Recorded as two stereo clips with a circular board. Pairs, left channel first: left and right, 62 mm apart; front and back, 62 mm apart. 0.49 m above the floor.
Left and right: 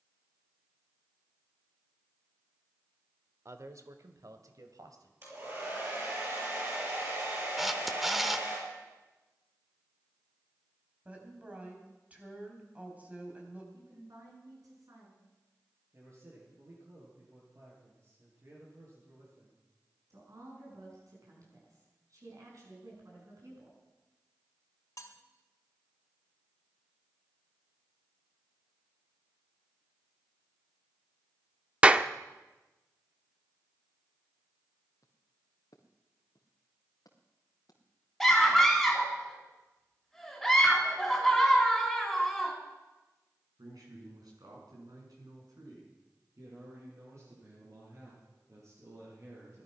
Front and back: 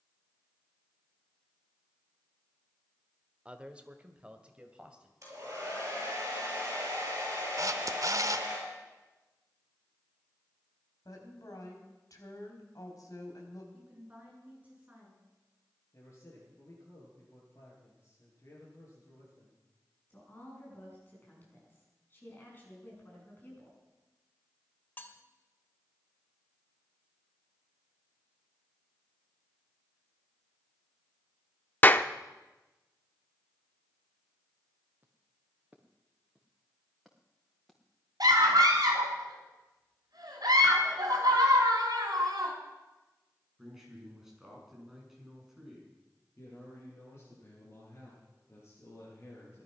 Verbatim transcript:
Others were compelled to give hostages. Button Bright turned also and looked. You can bind me to silence. They were sitting fully clothed before the fireplace, and three other persons were with them. So all her boasts had come to this. She had actually whipped one of her pupils. Spring shooting was stopped in nineteen oh three. He had already noticed a bear in the Loch that still had hair to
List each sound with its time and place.
3.5 s a man speaking: 115° right, 1.1 m; by 5.1 s 105° right, 2.5 m
5.2 s a hair dryer: 135° right, 8 m
7.6 s a camera shutter: 175° right, 0.8 m
11.1 s a woman speaking: 25° right, 3.5 m
13.7 s a woman speaking: 110° right, 6.5 m
15.9 s a man speaking: 45° right, 8 m
20.1 s a woman speaking: 60° right, 5.5 m
25.0 s cutlery clinking: 60° left, 1.3 m
31.8 s a clap: 40° right, 0.6 m
35.0 s footsteps: 115° left, 1.8 m; by 37.8 s 85° left, 3 m
38.2 s a scream: 175° right, 3 m
43.6 s a man speaking: 95° right, 6 m
46.4 s a man speaking: 50° right, 8 m